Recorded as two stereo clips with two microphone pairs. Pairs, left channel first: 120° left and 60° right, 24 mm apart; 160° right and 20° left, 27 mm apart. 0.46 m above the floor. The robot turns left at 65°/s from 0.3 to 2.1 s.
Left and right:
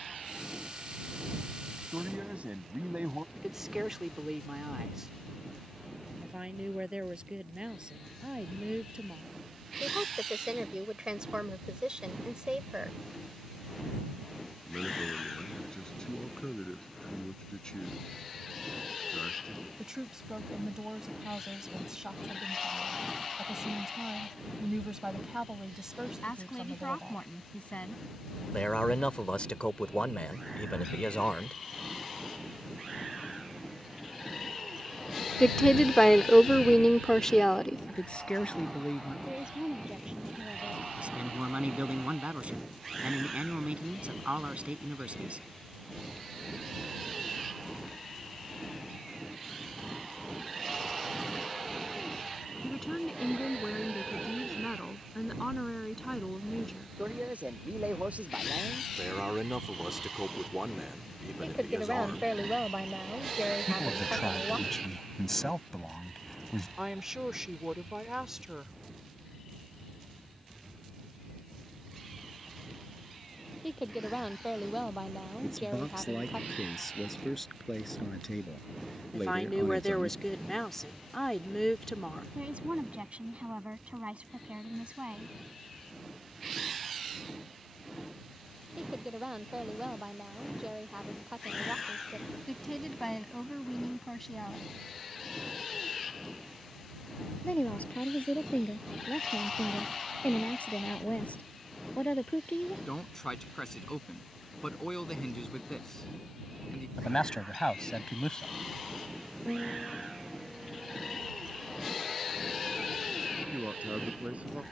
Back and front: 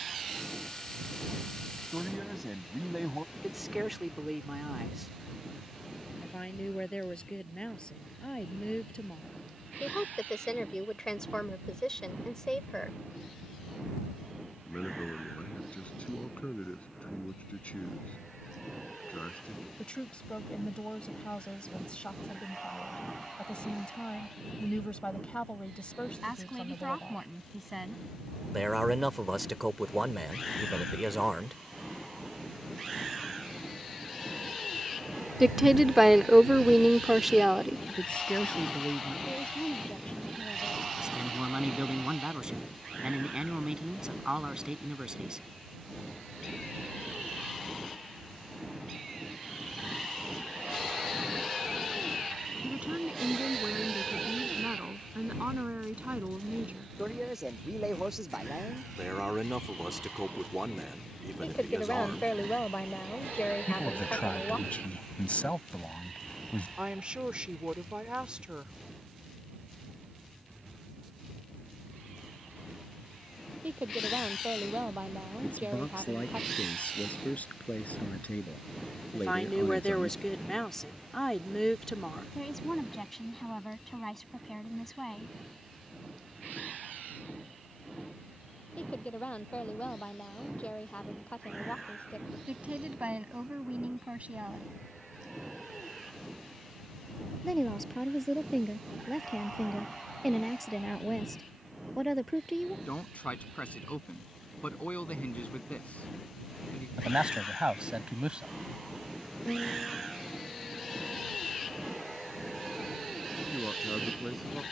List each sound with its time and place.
1.9 s a man speaking: 60° right; by 3.2 s 70° right
3.4 s a man speaking: 55° right
6.2 s a woman speaking: 110° right
9.8 s a woman speaking: 100° right
14.6 s a man speaking: 175° left
19.8 s a woman speaking: 125° right
26.2 s a woman speaking: 110° left
28.5 s a man speaking: 105° left
35.4 s a woman speaking: 85° left
37.9 s a man speaking: 155° left
39.2 s a woman speaking: 115° right
41.0 s a man speaking: 40° right
52.6 s a woman speaking: 40° left
57.0 s a man speaking: 55° right
59.0 s a man speaking: 40° right
61.4 s a woman speaking: 140° right
63.7 s a man speaking: 170° right
66.8 s a woman speaking: straight ahead
73.6 s a woman speaking: 30° left
75.4 s a man speaking: 160° right
79.1 s a woman speaking: 165° left
82.3 s a woman speaking: 85° right
88.8 s a woman speaking: 130° right
92.5 s a woman speaking: 40° left
97.4 s a woman speaking: 115° left
102.9 s a man speaking: 175° right
107.0 s a man speaking: 65° left
109.5 s a piano: 140° right
113.5 s a man speaking: 75° right